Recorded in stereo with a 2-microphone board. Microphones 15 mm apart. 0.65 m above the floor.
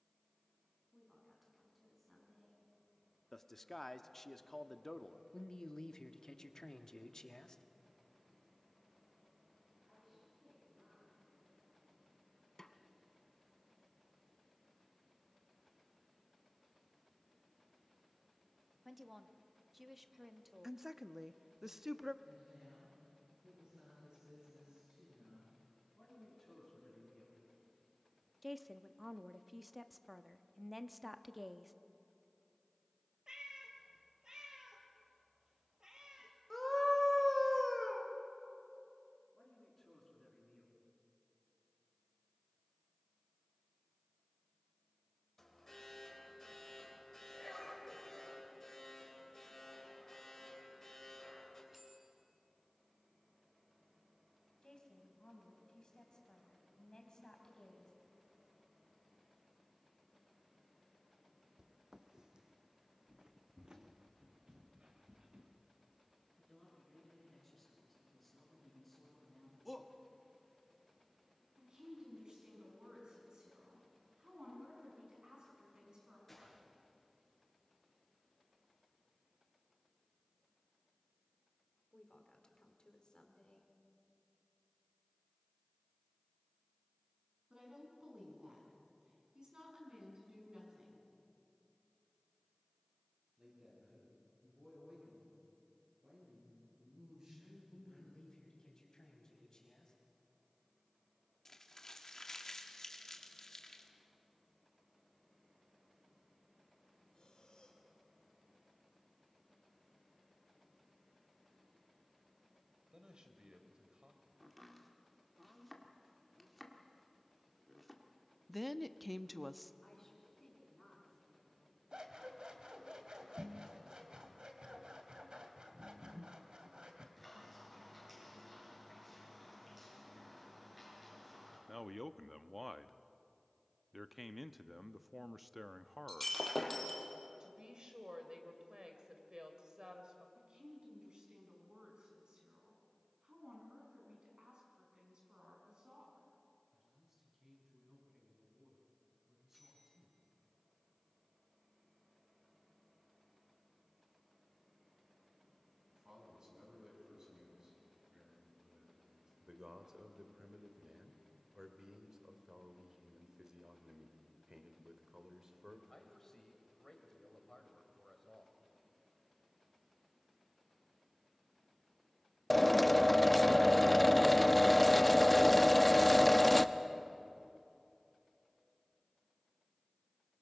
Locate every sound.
0.9 s a woman speaking: centre (ahead or behind), 6 m
3.3 s a man speaking: 20° left (ahead or behind), 0.9 m
5.3 s a man speaking: 45° left (ahead or behind), 1.0 m
9.8 s a woman speaking: 55° right (ahead or behind), 9 m
12.6 s a snare drum: 35° left (ahead or behind), 0.9 m
18.9 s a woman speaking: 10° right (ahead or behind), 0.9 m
20.6 s a woman speaking: 25° right (ahead or behind), 0.6 m
22.2 s a woman speaking: 85° right, 8 m
25.9 s a man speaking: 10° left (ahead or behind), 6 m
28.4 s a woman speaking: 5° right (ahead or behind), 0.8 m
33.3 s a cat meowing: 50° right (ahead or behind), 2.5 m
36.5 s a scream: 10° left (ahead or behind), 3 m
39.3 s a man speaking: 20° left (ahead or behind), 7 m
45.4 s an alarm: 25° left (ahead or behind), 2.5 m
51.7 s a bell: 10° right (ahead or behind), 4 m
54.6 s a woman speaking: 55° left (ahead or behind), 3.5 m
61.6 s footsteps: 45° right (ahead or behind), 1.0 m; by 65.5 s 60° right (ahead or behind), 3 m
66.4 s a man speaking: 10° left (ahead or behind), 8.5 m
69.7 s a shout: centre (ahead or behind), 1.3 m
71.6 s a woman speaking: 65° right (ahead or behind), 6.5 m
76.3 s a gunshot: centre (ahead or behind), 9 m
81.9 s a woman speaking: 65° left (ahead or behind), 2.5 m
87.5 s a woman speaking: 60° right (ahead or behind), 5.5 m
93.4 s a man speaking: 50° right (ahead or behind), 10 m
97.7 s a man speaking: 50° left (ahead or behind), 4.5 m
101.5 s crumpling: 35° left (ahead or behind), 1.6 m
107.1 s breathing: 70° left (ahead or behind), 3 m
112.9 s a man speaking: 70° right (ahead or behind), 2.5 m
114.4 s chopping: 5° left (ahead or behind), 1.6 m
118.5 s a woman speaking: centre (ahead or behind), 0.5 m
119.8 s a woman speaking: 30° left (ahead or behind), 6 m
121.9 s scissors: 80° right, 1.9 m
127.2 s frying: 5° right (ahead or behind), 9.5 m
131.7 s a man speaking: 10° right (ahead or behind), 0.6 m
136.1 s breaking glass: 10° left (ahead or behind), 3 m
137.4 s a woman speaking: 60° right (ahead or behind), 2.5 m
140.3 s a woman speaking: 75° right (ahead or behind), 5.5 m
146.7 s a man speaking: 25° right (ahead or behind), 4.5 m
149.5 s a bell: 5° left (ahead or behind), 9 m
155.9 s a man speaking: 45° right (ahead or behind), 6.5 m
159.4 s a man speaking: 40° right (ahead or behind), 2.0 m
165.9 s a man speaking: 30° left (ahead or behind), 2.5 m
172.5 s a drill: 5° left (ahead or behind), 0.5 m